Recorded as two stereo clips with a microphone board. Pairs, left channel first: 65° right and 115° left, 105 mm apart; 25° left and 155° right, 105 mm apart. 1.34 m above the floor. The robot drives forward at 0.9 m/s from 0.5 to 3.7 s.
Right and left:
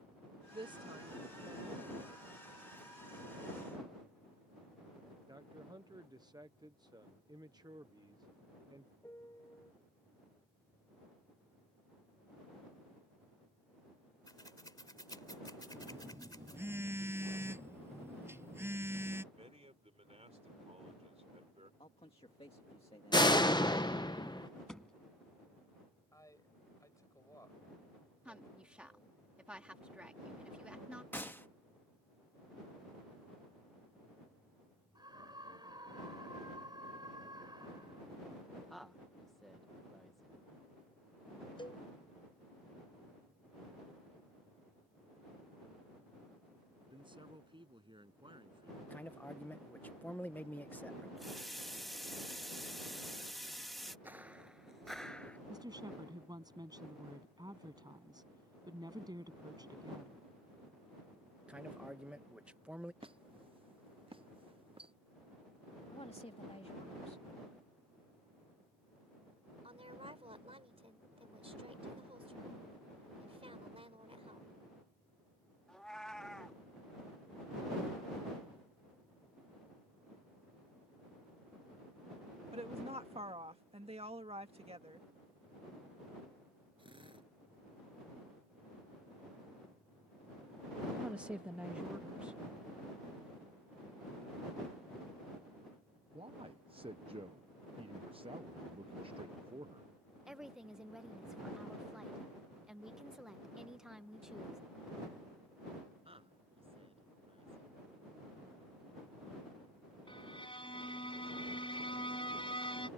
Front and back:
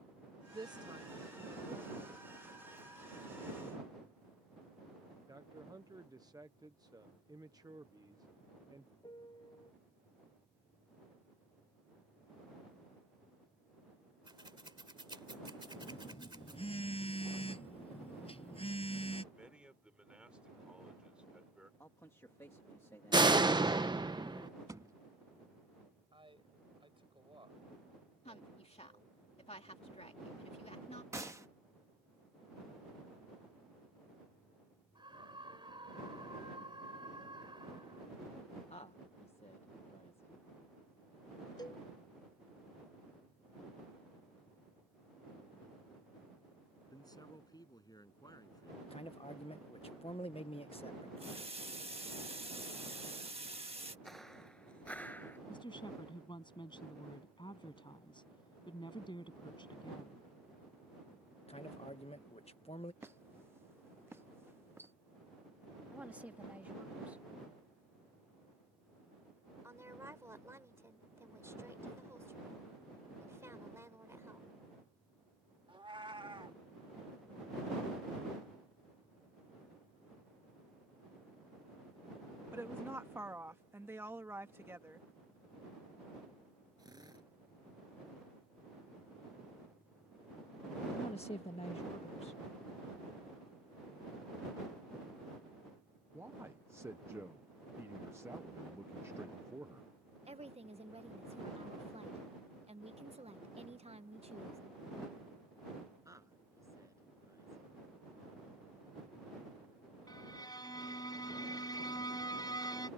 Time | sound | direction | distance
0.5 | a woman speaking | 150° left | ?
5.3 | a man speaking | 155° left | ?
9.0 | a piano | 10° right | ?
14.3 | scissors | 120° right | ?
15.7 | a phone buzzing | 45° left | ?
19.3 | a man speaking | 120° left | ?
21.8 | a man speaking | 45° right | ?
23.1 | a door slam | 115° right | ?
24.7 | a thud | 150° right | ?
26.1 | a man speaking | 125° right | ?
28.2 | a woman speaking | 35° left | ?
31.1 | a gunshot | 125° right | ?
35.0 | a scream | 160° left | ?
38.7 | a woman speaking | 20° left | ?
41.6 | a cowbell | 30° right | ?
46.9 | a man speaking | 70° left | ?
48.9 | a man speaking | 5° left | ?
51.2 | a running tap | 155° right | ?
54.0 | footsteps | 105° left | ?
55.5 | a woman speaking | 60° left | ?
61.5 | a man speaking | 35° left | ?
63.0 | a squeak | 135° left | ?
65.9 | a woman speaking | 85° right | ?
69.6 | a woman speaking | 135° left | ?
75.7 | a cat meowing | 150° right | ?
82.5 | a woman speaking | 135° left | ?
86.8 | a drill | 150° left | ?
90.9 | a woman speaking | 35° left | ?
96.1 | a man speaking | 135° left | ?
100.3 | a woman speaking | 165° right | ?
106.0 | a woman speaking | 140° left | ?
110.1 | a violin | 30° right | ?